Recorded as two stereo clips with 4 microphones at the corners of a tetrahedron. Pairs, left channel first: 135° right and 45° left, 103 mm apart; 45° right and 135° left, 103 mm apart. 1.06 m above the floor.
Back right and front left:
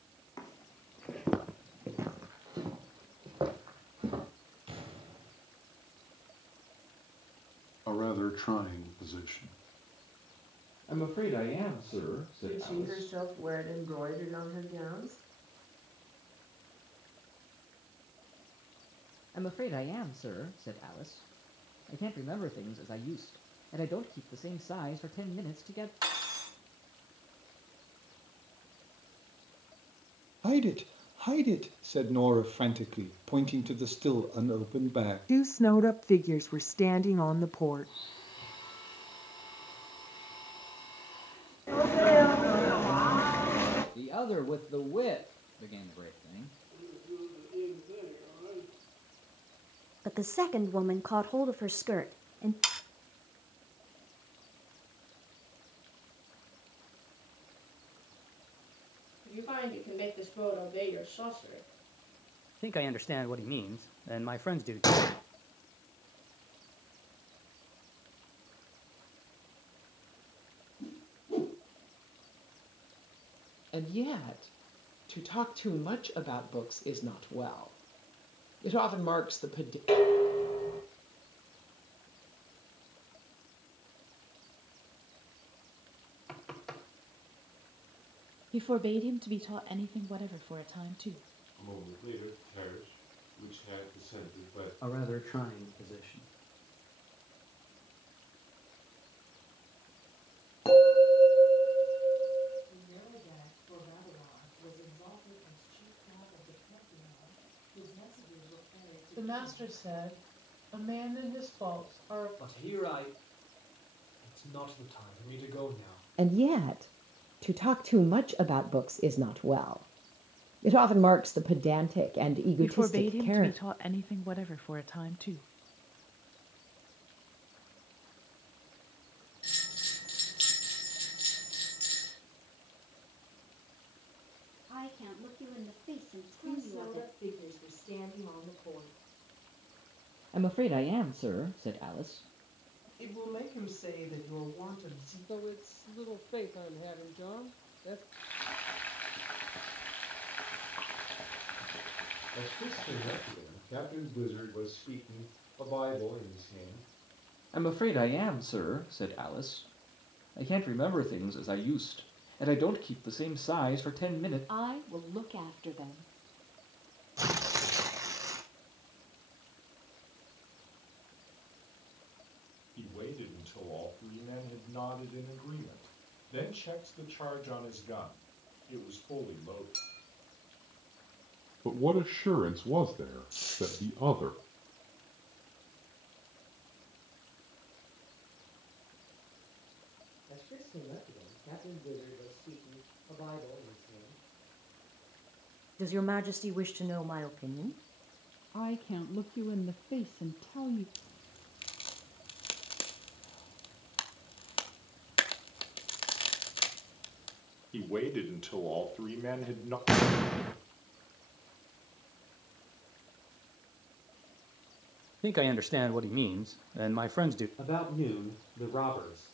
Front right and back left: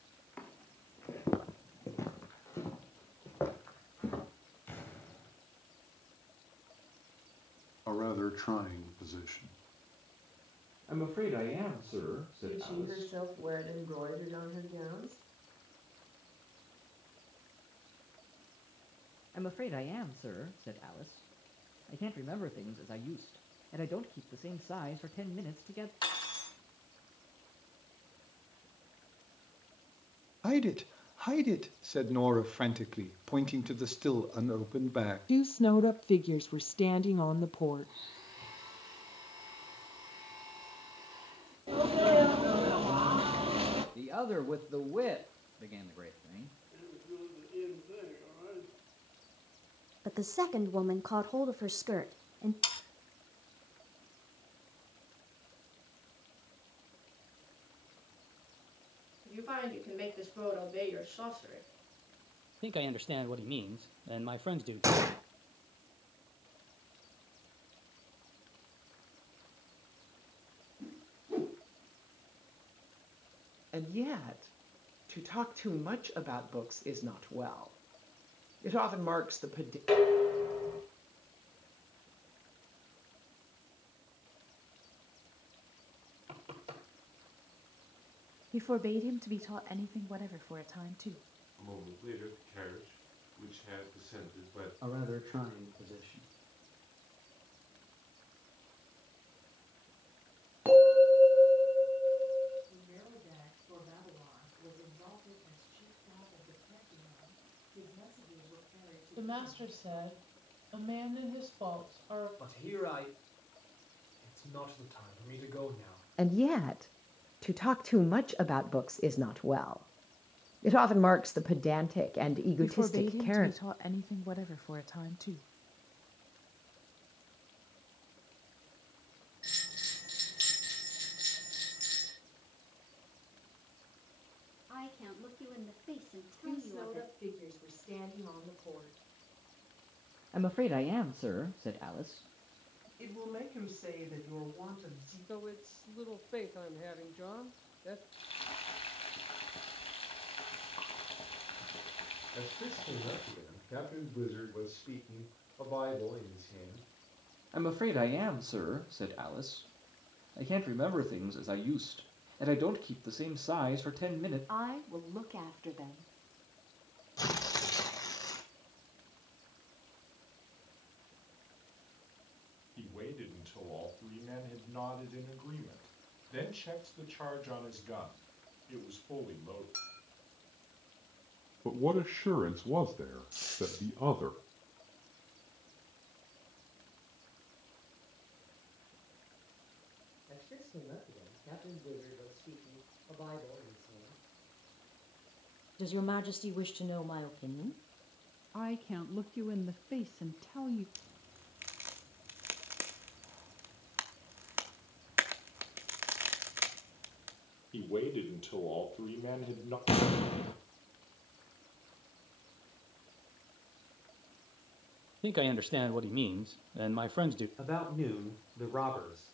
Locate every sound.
0.4 s footsteps: 110° right, 1.3 m; by 4.3 s 25° left, 3 m
4.7 s an explosion: 25° left, 2.5 m
7.9 s a man speaking: 95° right, 2 m
10.9 s a man speaking: 155° right, 3 m
12.5 s a woman speaking: 105° left, 4 m
19.3 s a man speaking: 105° right, 1.0 m
26.0 s cutlery clinking: 5° right, 4 m
30.4 s a man speaking: 50° left, 1.5 m
35.3 s a woman speaking: 70° right, 0.6 m
37.8 s a blender: 170° right, 6.5 m
41.7 s a sneeze: 160° left, 1.7 m
44.0 s a man speaking: 150° right, 1.3 m
46.7 s a man speaking: 50° left, 3.5 m
50.0 s a woman speaking: 100° left, 0.9 m
52.6 s sawing: 35° right, 1.1 m
59.2 s a woman speaking: 140° right, 9.5 m
62.6 s a man speaking: 160° left, 0.7 m
64.8 s a gunshot: 175° right, 0.8 m
70.8 s a whoosh: 150° right, 2 m
73.7 s a woman speaking: 160° right, 1.8 m
79.9 s dishes clattering: 130° right, 7 m
86.3 s knocking: 140° left, 3.5 m
88.5 s a woman speaking: 75° left, 1.4 m
91.6 s a man speaking: 145° right, 8.5 m
94.8 s a man speaking: 175° left, 1.8 m
100.7 s a bell: 155° right, 5.5 m
102.7 s a woman speaking: 160° right, 8 m
109.2 s a woman speaking: 100° left, 4.5 m
112.4 s a man speaking: 110° right, 5 m
116.2 s a woman speaking: 40° left, 0.5 m
122.6 s a woman speaking: 70° right, 0.7 m
129.4 s a bell: 165° right, 5.5 m
134.7 s a woman speaking: 55° left, 3 m
136.4 s a woman speaking: 130° right, 5 m
140.3 s a man speaking: 65° left, 0.9 m
143.0 s a woman speaking: 155° right, 5.5 m
145.3 s a woman speaking: 125° right, 1.5 m
148.1 s frying: 60° right, 2 m
152.3 s a man speaking: 110° right, 4.5 m
157.5 s a man speaking: 175° right, 2 m
164.5 s a woman speaking: 75° left, 1.8 m
167.2 s tearing paper: 5° right, 1.1 m
172.8 s a man speaking: 135° right, 5.5 m
179.7 s a clink: 65° left, 1.5 m
181.7 s a man speaking: 75° left, 1.3 m
183.3 s a dropped coin: 150° right, 10 m
190.3 s a man speaking: 115° right, 3.5 m
195.8 s a woman speaking: 20° right, 1.5 m
198.5 s a woman speaking: 135° right, 0.7 m
200.9 s a crack: 155° right, 0.9 m
207.7 s a man speaking: 40° right, 3 m
209.9 s an explosion: 50° right, 1.2 m
215.2 s a man speaking: 95° left, 0.9 m
217.6 s a man speaking: 130° right, 2.5 m